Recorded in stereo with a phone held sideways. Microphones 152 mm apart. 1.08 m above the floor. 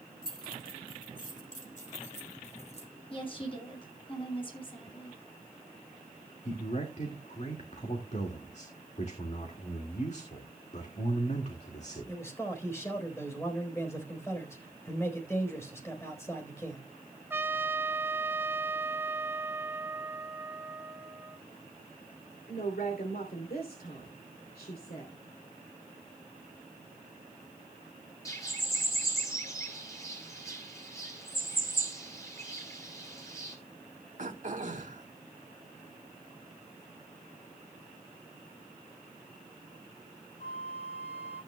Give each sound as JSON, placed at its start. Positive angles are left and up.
{"t": 0.2, "sound": "keys jangling", "side_deg": 75, "distance_m": 2.5}
{"t": 3.1, "sound": "a woman speaking", "side_deg": 35, "distance_m": 6.0}
{"t": 6.5, "sound": "a man speaking", "side_deg": 50, "distance_m": 1.9}
{"t": 12.1, "sound": "a man speaking", "side_deg": 20, "distance_m": 4.0}
{"t": 17.3, "sound": "a trumpet", "side_deg": -15, "distance_m": 0.8}
{"t": 22.5, "sound": "a woman speaking", "side_deg": 85, "distance_m": 3.0}
{"t": 28.2, "sound": "a bird", "side_deg": 20, "distance_m": 3.5}
{"t": 34.2, "sound": "throat clearing", "side_deg": -55, "distance_m": 1.5}
{"t": 40.4, "sound": "a flute", "side_deg": 85, "distance_m": 7.5}